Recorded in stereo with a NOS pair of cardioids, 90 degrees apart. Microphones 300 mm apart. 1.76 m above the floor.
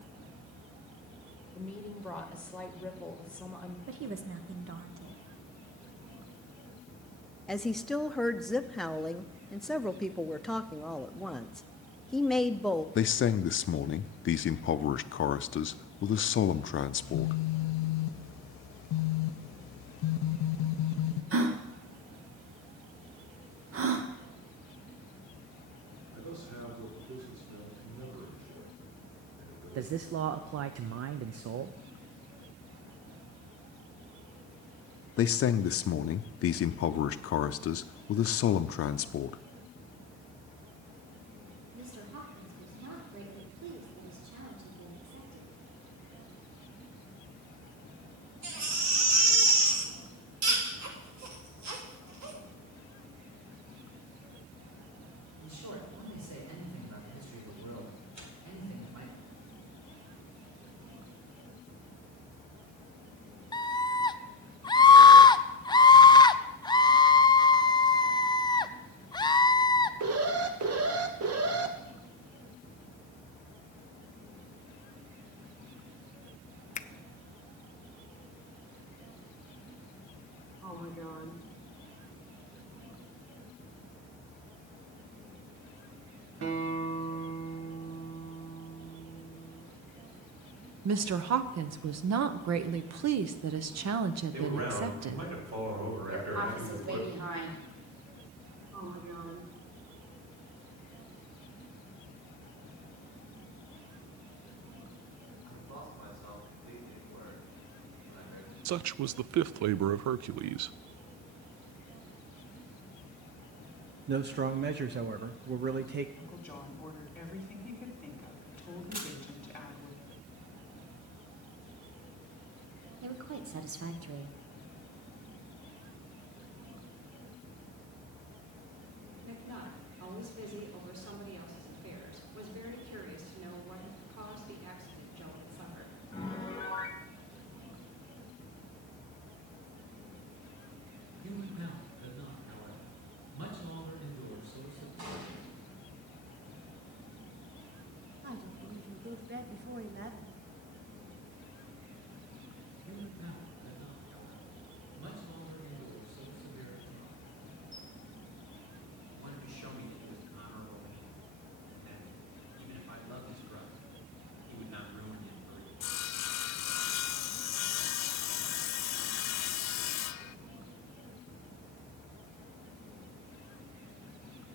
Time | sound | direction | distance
1.6 | a woman speaking | 5° left | 2 m
3.9 | a woman speaking | 45° right | 1.3 m
7.5 | a woman speaking | straight ahead | 0.8 m
12.9 | a man speaking | 40° left | 0.6 m
16.9 | a phone buzzing | 65° left | 0.8 m
21.3 | a gasp | 50° right | 1.5 m
26.1 | a man speaking | 60° right | 6.5 m
29.8 | a man speaking | 55° right | 0.7 m
35.2 | a man speaking | 50° left | 0.6 m
41.7 | a woman speaking | 60° right | 4.5 m
48.4 | a baby crying | 65° right | 2.5 m
55.4 | a man speaking | 70° right | 6.5 m
58.2 | tearing paper | 40° right | 4 m
63.5 | a scream | 15° left | 0.7 m
70.0 | an alarm | 55° right | 1.3 m
76.8 | a finger snap | 25° left | 0.6 m
80.6 | a woman speaking | 5° right | 2.5 m
86.4 | a guitar | 60° right | 1.9 m
90.8 | a woman speaking | 65° right | 1.0 m
94.3 | a man speaking | 60° right | 5.5 m
96.1 | a woman speaking | 65° right | 4 m
98.7 | a woman speaking | 70° right | 4.5 m
105.4 | a man speaking | 65° right | 6 m
108.7 | a man speaking | 65° right | 0.5 m
114.1 | a man speaking | 35° right | 0.8 m
116.2 | a woman speaking | 5° left | 3 m
118.9 | a camera shutter | 30° right | 3 m
123.0 | a woman speaking | 50° right | 1.6 m
129.2 | a woman speaking | 55° right | 4.5 m
136.1 | a piano | 15° left | 2.5 m
141.2 | a man speaking | 65° right | 7 m
145.0 | a gunshot | 65° right | 7 m
148.2 | a woman speaking | 35° right | 1.7 m
152.9 | a man speaking | 65° right | 7 m
157.7 | a squeak | 60° right | 3.5 m
159.1 | a man speaking | 70° right | 5.5 m
165.8 | sawing | 65° left | 0.5 m